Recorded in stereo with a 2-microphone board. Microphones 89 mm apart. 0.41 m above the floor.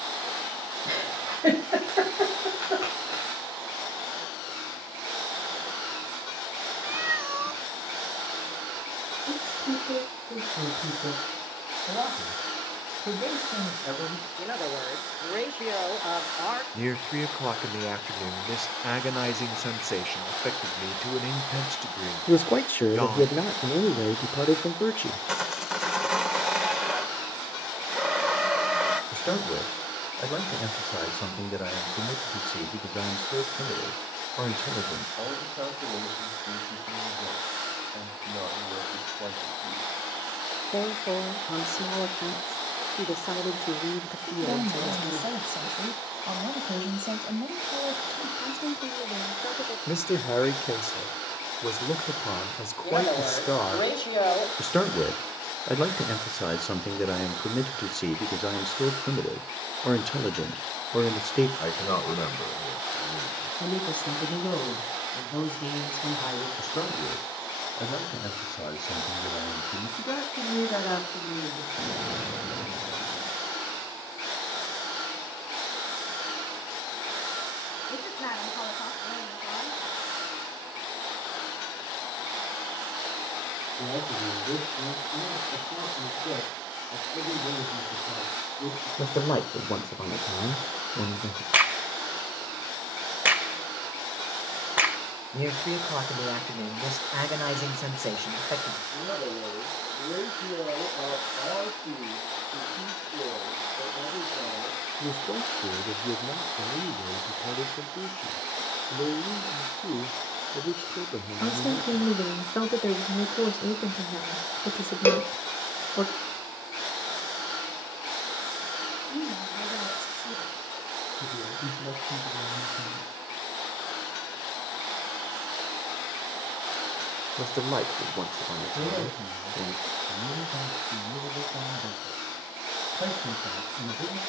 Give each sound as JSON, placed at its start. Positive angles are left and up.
{"t": 0.8, "sound": "a giggle", "side_deg": -35, "distance_m": 9.0}
{"t": 6.8, "sound": "a cat meowing", "side_deg": -25, "distance_m": 0.9}
{"t": 9.3, "sound": "a woman speaking", "side_deg": -60, "distance_m": 3.5}
{"t": 11.9, "sound": "a man speaking", "side_deg": -20, "distance_m": 2.5}
{"t": 14.4, "sound": "a man speaking", "side_deg": -15, "distance_m": 1.0}
{"t": 16.7, "sound": "a man speaking", "side_deg": 0, "distance_m": 0.9}
{"t": 22.3, "sound": "a man speaking", "side_deg": 20, "distance_m": 0.8}
{"t": 25.3, "sound": "sawing", "side_deg": -10, "distance_m": 1.1}
{"t": 29.1, "sound": "a man speaking", "side_deg": 15, "distance_m": 1.8}
{"t": 35.2, "sound": "a man speaking", "side_deg": -50, "distance_m": 2.5}
{"t": 40.7, "sound": "a woman speaking", "side_deg": 30, "distance_m": 1.0}
{"t": 44.2, "sound": "a woman speaking", "side_deg": -55, "distance_m": 2.0}
{"t": 48.4, "sound": "a woman speaking", "side_deg": 30, "distance_m": 1.2}
{"t": 49.9, "sound": "a man speaking", "side_deg": 30, "distance_m": 1.1}
{"t": 52.8, "sound": "a man speaking", "side_deg": 60, "distance_m": 2.5}
{"t": 54.6, "sound": "a man speaking", "side_deg": 5, "distance_m": 1.0}
{"t": 61.6, "sound": "a man speaking", "side_deg": 35, "distance_m": 2.0}
{"t": 63.6, "sound": "a woman speaking", "side_deg": 15, "distance_m": 3.0}
{"t": 66.6, "sound": "a man speaking", "side_deg": 50, "distance_m": 2.5}
{"t": 70.0, "sound": "a woman speaking", "side_deg": 30, "distance_m": 3.0}
{"t": 71.8, "sound": "an explosion", "side_deg": -15, "distance_m": 4.0}
{"t": 77.9, "sound": "a woman speaking", "side_deg": 35, "distance_m": 3.0}
{"t": 83.8, "sound": "a man speaking", "side_deg": 5, "distance_m": 6.5}
{"t": 89.0, "sound": "a man speaking", "side_deg": 45, "distance_m": 1.3}
{"t": 91.5, "sound": "a crack", "side_deg": -20, "distance_m": 1.2}
{"t": 95.3, "sound": "a man speaking", "side_deg": -40, "distance_m": 1.8}
{"t": 98.9, "sound": "a man speaking", "side_deg": -35, "distance_m": 9.0}
{"t": 105.0, "sound": "a man speaking", "side_deg": 20, "distance_m": 0.8}
{"t": 111.4, "sound": "a woman speaking", "side_deg": 20, "distance_m": 1.4}
{"t": 115.0, "sound": "a cowbell", "side_deg": 25, "distance_m": 0.7}
{"t": 119.1, "sound": "a woman speaking", "side_deg": 15, "distance_m": 6.5}
{"t": 121.2, "sound": "a man speaking", "side_deg": -70, "distance_m": 3.5}
{"t": 127.4, "sound": "a man speaking", "side_deg": -30, "distance_m": 1.1}
{"t": 128.8, "sound": "a man speaking", "side_deg": -55, "distance_m": 2.0}